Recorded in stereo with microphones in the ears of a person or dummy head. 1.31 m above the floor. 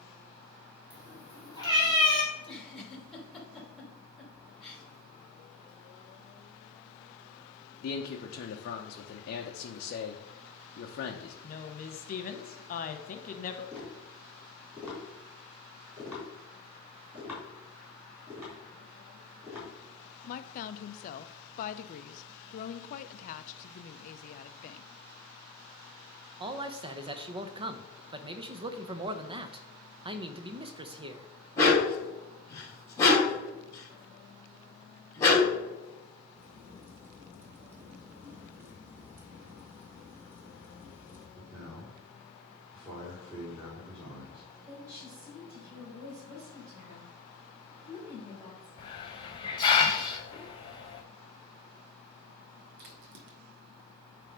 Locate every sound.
0.9 s a cat meowing: 5° right (ahead or behind), 1.8 m; by 2.2 s 25° right (ahead or behind), 3.5 m
2.3 s a giggle: centre (ahead or behind), 2.5 m
7.8 s a man speaking: 55° left (ahead or behind), 0.7 m
11.4 s a woman speaking: 50° left (ahead or behind), 1.0 m
13.7 s tapping: 5° right (ahead or behind), 4 m
20.2 s a woman speaking: 45° left (ahead or behind), 0.5 m
26.4 s a man speaking: 25° right (ahead or behind), 0.6 m
31.6 s a dog barking: 15° left (ahead or behind), 2.5 m
36.4 s a crack: 10° right (ahead or behind), 0.9 m
41.4 s a man speaking: 20° right (ahead or behind), 3.5 m
44.7 s a woman speaking: 10° right (ahead or behind), 4 m
48.8 s a hiss: 30° left (ahead or behind), 1.2 m
52.8 s a crack: 50° right (ahead or behind), 1.1 m